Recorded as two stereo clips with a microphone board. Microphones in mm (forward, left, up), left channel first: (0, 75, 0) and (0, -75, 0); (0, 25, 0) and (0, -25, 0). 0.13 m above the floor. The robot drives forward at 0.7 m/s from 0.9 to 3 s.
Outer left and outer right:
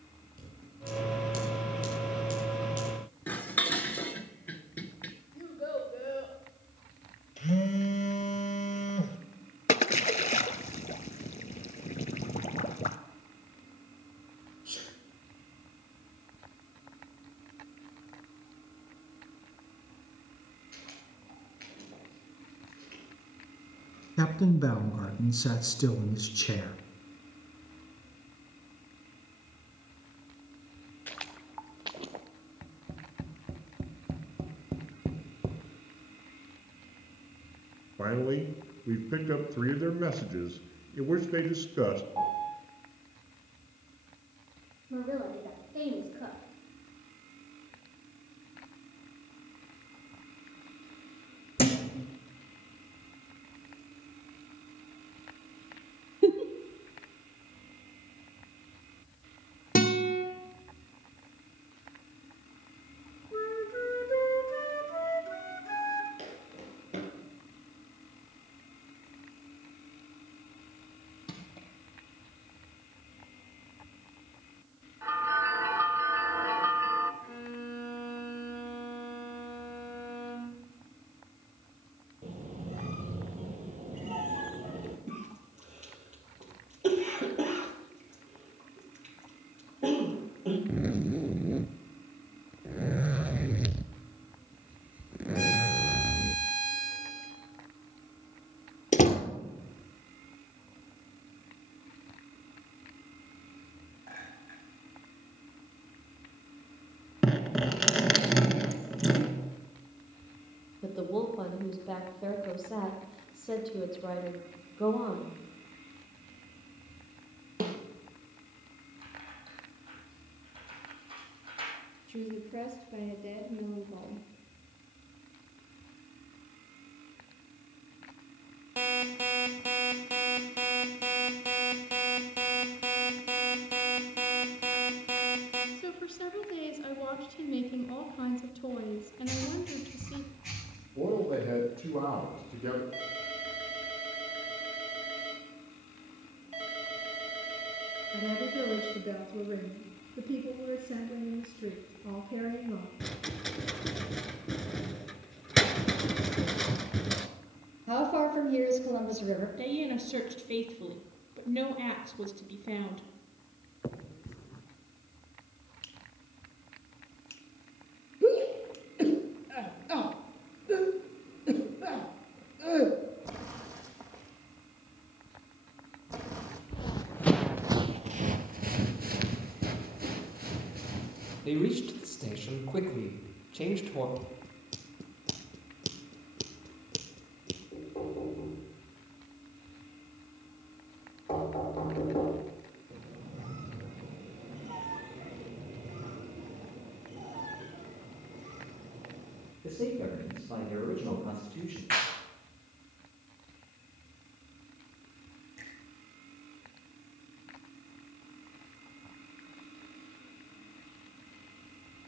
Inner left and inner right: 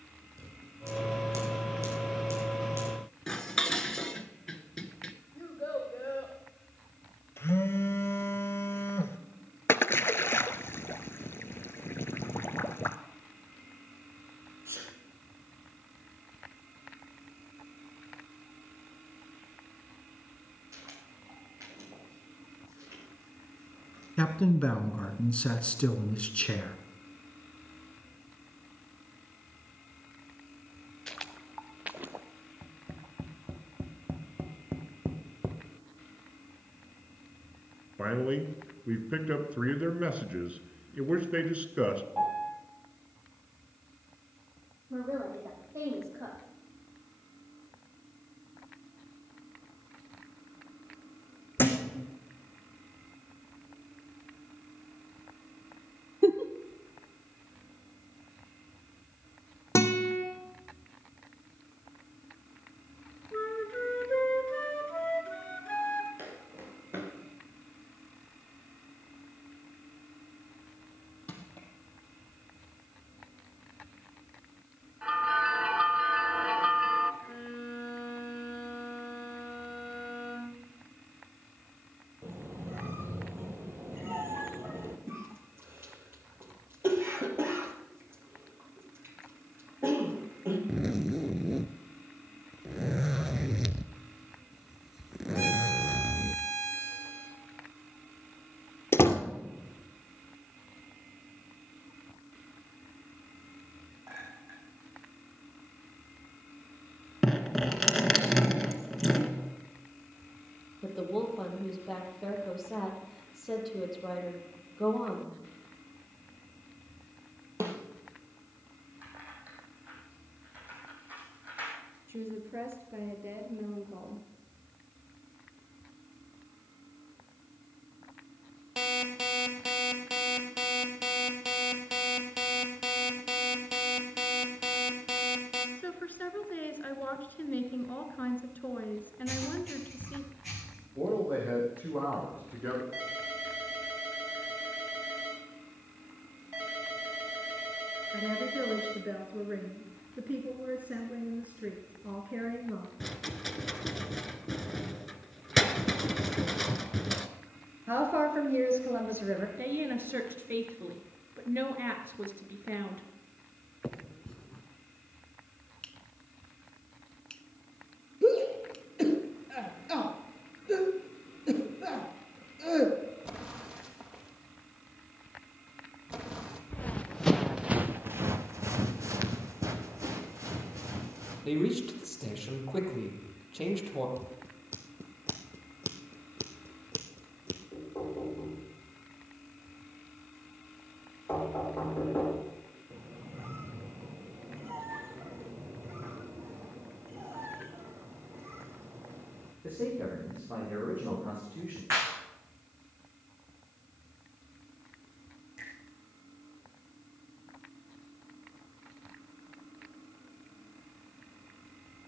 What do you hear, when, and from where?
0.4 s scissors: 75° right (ahead or behind), 5.5 m; by 2.9 s 60° right (ahead or behind), 6 m
3.3 s dishes clattering: 10° left (ahead or behind), 1.3 m
5.3 s a child speaking: 25° left (ahead or behind), 6 m
7.4 s a phone buzzing: 55° left (ahead or behind), 1.2 m
9.7 s a splash: 55° left (ahead or behind), 0.5 m
14.7 s a sneeze: 65° right (ahead or behind), 4 m
20.7 s footsteps: 90° right, 6 m
24.2 s a man speaking: 25° left (ahead or behind), 1.2 m
31.1 s footsteps: 10° left (ahead or behind), 1.0 m; by 32.2 s 50° right (ahead or behind), 1.0 m
32.6 s tapping: 40° right (ahead or behind), 1.3 m
38.0 s a man speaking: 25° right (ahead or behind), 1.5 m
42.2 s a piano: 30° right (ahead or behind), 4 m
44.9 s a woman speaking: 65° right (ahead or behind), 5.5 m
51.6 s a thud: 40° left (ahead or behind), 3.5 m
56.2 s a giggle: 55° right (ahead or behind), 1.0 m
59.8 s a guitar: 65° left (ahead or behind), 3 m
63.3 s a flute: 20° left (ahead or behind), 2 m
66.2 s footsteps: 55° right (ahead or behind), 4.5 m
71.3 s crushing: 30° left (ahead or behind), 3 m
75.0 s a bell: 20° right (ahead or behind), 0.9 m
77.2 s a violin: centre (ahead or behind), 5.5 m
82.2 s a squeak: 55° right (ahead or behind), 2 m
85.1 s a cough: 55° right (ahead or behind), 3 m
90.7 s a zipper: 10° right (ahead or behind), 0.6 m
95.3 s a violin: 65° right (ahead or behind), 8 m
98.9 s a door slam: 60° left (ahead or behind), 1.7 m
104.1 s a clink: 80° right, 6.5 m
107.2 s dripping: centre (ahead or behind), 1.9 m
110.8 s a woman speaking: centre (ahead or behind), 4 m
117.6 s a snare drum: 70° right (ahead or behind), 3 m
119.0 s keys jangling: 35° right (ahead or behind), 4.5 m
122.1 s a woman speaking: 55° right (ahead or behind), 2.5 m
128.8 s an alarm clock: 15° right (ahead or behind), 1.8 m
135.8 s a woman speaking: 35° left (ahead or behind), 1.6 m
139.3 s writing: 5° right (ahead or behind), 5 m
140.9 s a man speaking: 40° right (ahead or behind), 6.5 m
142.9 s a ringtone: 50° right (ahead or behind), 6.5 m
148.1 s a woman speaking: 35° right (ahead or behind), 2.0 m
153.0 s a rattle: centre (ahead or behind), 1.1 m
157.9 s a woman speaking: 50° right (ahead or behind), 2.5 m
159.6 s a woman speaking: 50° right (ahead or behind), 2.5 m
163.8 s a finger snap: 20° left (ahead or behind), 0.8 m
168.2 s a shout: 10° right (ahead or behind), 2 m
173.2 s an explosion: 20° right (ahead or behind), 2.5 m
176.7 s running footsteps: 35° left (ahead or behind), 1.4 m; by 181.3 s 85° right, 4.5 m
181.4 s a man speaking: 5° right (ahead or behind), 4.5 m
184.2 s scissors: 65° right (ahead or behind), 1.2 m
187.7 s knocking: 35° left (ahead or behind), 5.5 m
192.9 s a squeak: 55° right (ahead or behind), 1.7 m
199.6 s a man speaking: 40° right (ahead or behind), 7 m
201.9 s a clap: 75° right (ahead or behind), 10 m
205.6 s a finger snap: 20° right (ahead or behind), 8 m